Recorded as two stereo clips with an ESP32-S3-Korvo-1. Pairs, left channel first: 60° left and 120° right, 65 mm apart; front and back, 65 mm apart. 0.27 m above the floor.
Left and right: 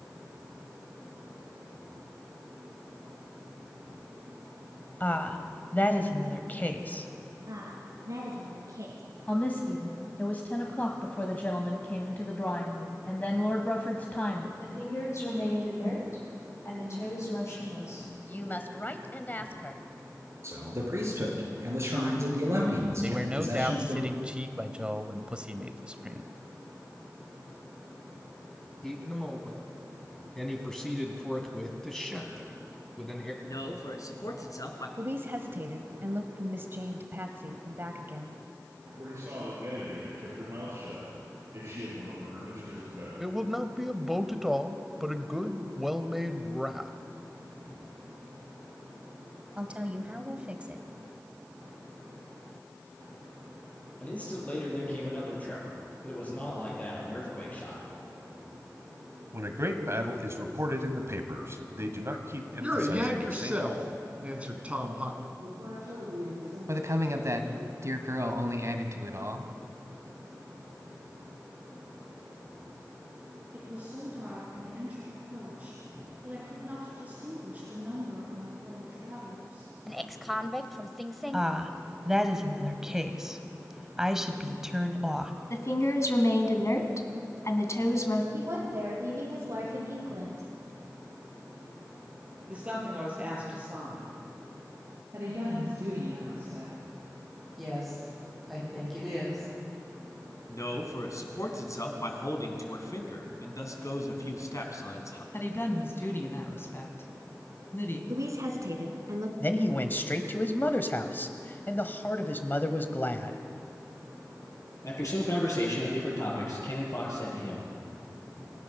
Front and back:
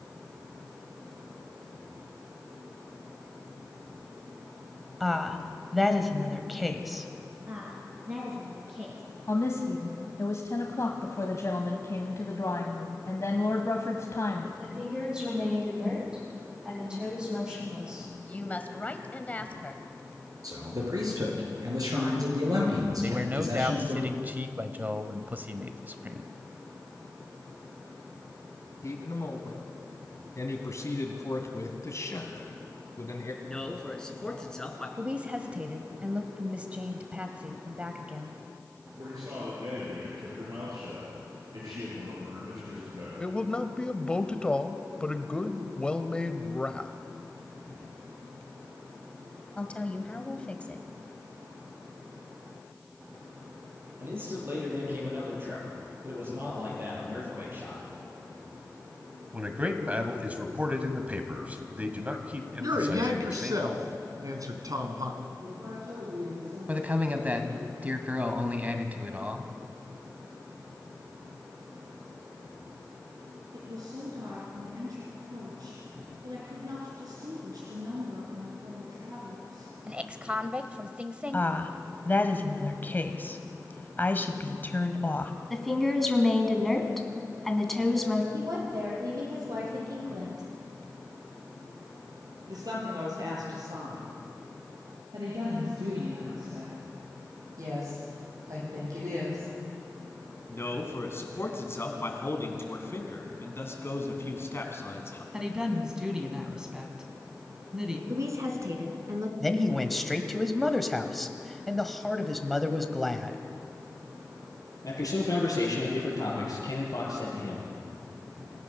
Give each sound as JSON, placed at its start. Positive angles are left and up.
{"t": 5.0, "sound": "a woman speaking", "azimuth_deg": 90, "distance_m": 1.6}
{"t": 7.5, "sound": "a woman speaking", "azimuth_deg": -130, "distance_m": 3.5}
{"t": 9.3, "sound": "a woman speaking", "azimuth_deg": 5, "distance_m": 1.4}
{"t": 14.6, "sound": "a woman speaking", "azimuth_deg": 100, "distance_m": 10.0}
{"t": 18.3, "sound": "a woman speaking", "azimuth_deg": 40, "distance_m": 1.5}
{"t": 20.4, "sound": "a man speaking", "azimuth_deg": -165, "distance_m": 6.0}
{"t": 23.0, "sound": "a man speaking", "azimuth_deg": -175, "distance_m": 1.1}
{"t": 28.8, "sound": "a man speaking", "azimuth_deg": -20, "distance_m": 1.9}
{"t": 33.4, "sound": "a man speaking", "azimuth_deg": 80, "distance_m": 3.0}
{"t": 35.0, "sound": "a woman speaking", "azimuth_deg": -125, "distance_m": 1.2}
{"t": 39.0, "sound": "a man speaking", "azimuth_deg": -165, "distance_m": 6.5}
{"t": 43.2, "sound": "a man speaking", "azimuth_deg": -40, "distance_m": 1.1}
{"t": 49.5, "sound": "a woman speaking", "azimuth_deg": -60, "distance_m": 1.8}
{"t": 54.0, "sound": "a man speaking", "azimuth_deg": 125, "distance_m": 8.5}
{"t": 59.3, "sound": "a man speaking", "azimuth_deg": -120, "distance_m": 1.9}
{"t": 62.6, "sound": "a man speaking", "azimuth_deg": 170, "distance_m": 2.5}
{"t": 65.3, "sound": "a woman speaking", "azimuth_deg": -160, "distance_m": 10.0}
{"t": 66.7, "sound": "a man speaking", "azimuth_deg": -120, "distance_m": 2.0}
{"t": 73.5, "sound": "a woman speaking", "azimuth_deg": 175, "distance_m": 4.0}
{"t": 79.9, "sound": "a woman speaking", "azimuth_deg": 150, "distance_m": 0.9}
{"t": 81.3, "sound": "a woman speaking", "azimuth_deg": -45, "distance_m": 1.6}
{"t": 85.5, "sound": "a woman speaking", "azimuth_deg": 85, "distance_m": 2.0}
{"t": 88.3, "sound": "a woman speaking", "azimuth_deg": -165, "distance_m": 8.5}
{"t": 92.5, "sound": "a woman speaking", "azimuth_deg": 170, "distance_m": 6.5}
{"t": 95.1, "sound": "a woman speaking", "azimuth_deg": -165, "distance_m": 6.0}
{"t": 97.6, "sound": "a woman speaking", "azimuth_deg": 150, "distance_m": 10.0}
{"t": 100.5, "sound": "a man speaking", "azimuth_deg": 45, "distance_m": 3.0}
{"t": 105.3, "sound": "a woman speaking", "azimuth_deg": 100, "distance_m": 2.5}
{"t": 108.1, "sound": "a woman speaking", "azimuth_deg": -145, "distance_m": 3.0}
{"t": 109.4, "sound": "a man speaking", "azimuth_deg": 85, "distance_m": 1.4}
{"t": 114.8, "sound": "a man speaking", "azimuth_deg": 25, "distance_m": 7.0}